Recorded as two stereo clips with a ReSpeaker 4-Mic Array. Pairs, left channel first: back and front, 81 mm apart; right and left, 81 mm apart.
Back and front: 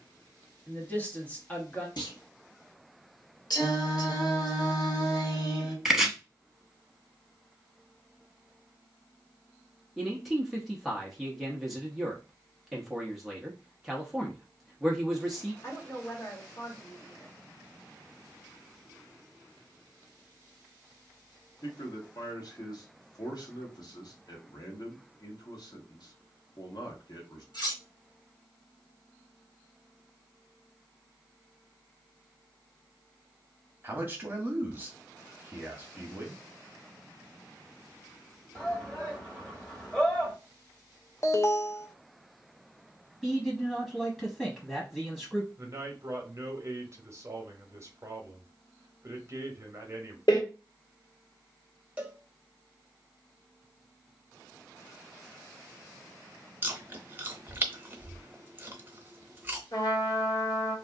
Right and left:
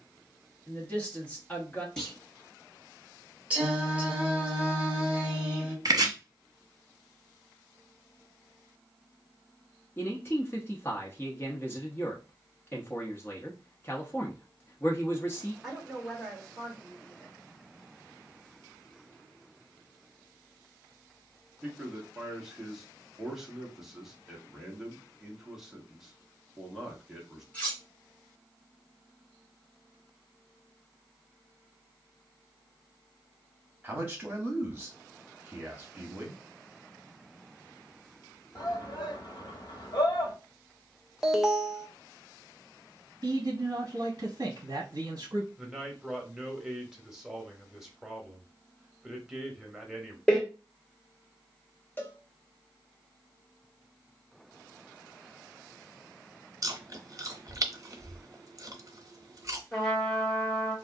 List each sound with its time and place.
0.7 s a woman speaking: 140° right, 1.0 m
2.0 s a clunk: 175° right, 1.1 m
3.5 s singing: 160° left, 1.4 m
5.8 s chopping: 85° left, 0.9 m
10.0 s a man speaking: 85° right, 0.6 m
15.6 s a woman speaking: straight behind, 1.7 m
21.6 s a man speaking: 175° left, 1.2 m
27.5 s cutlery clinking: 160° right, 1.3 m
33.8 s a man speaking: 40° left, 1.0 m
38.5 s a shout: 105° right, 1.3 m
41.2 s an alarm: 175° left, 0.5 m
43.2 s a man speaking: 105° left, 1.1 m
45.6 s a man speaking: 5° left, 0.9 m
50.3 s a door slam: 175° right, 1.5 m
52.0 s a cowbell: 55° right, 0.6 m
56.6 s chewing: 55° left, 0.6 m
59.7 s a trumpet: 170° right, 1.6 m